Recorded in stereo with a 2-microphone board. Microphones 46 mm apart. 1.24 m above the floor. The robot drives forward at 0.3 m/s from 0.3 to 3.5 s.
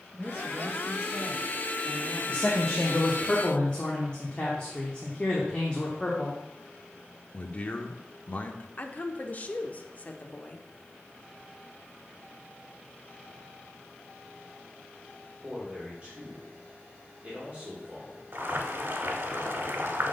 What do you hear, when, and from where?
0.1 s a woman speaking: 20° right (ahead or behind), 2.5 m; by 2.2 s 15° right (ahead or behind), 3 m
2.3 s a man speaking: 30° left (ahead or behind), 0.8 m; by 6.4 s 20° left (ahead or behind), 1.1 m
7.3 s a man speaking: 30° left (ahead or behind), 0.7 m
8.8 s a woman speaking: 35° left (ahead or behind), 0.8 m
15.4 s a man speaking: 30° right (ahead or behind), 2.5 m
18.3 s boiling: 55° right (ahead or behind), 1.3 m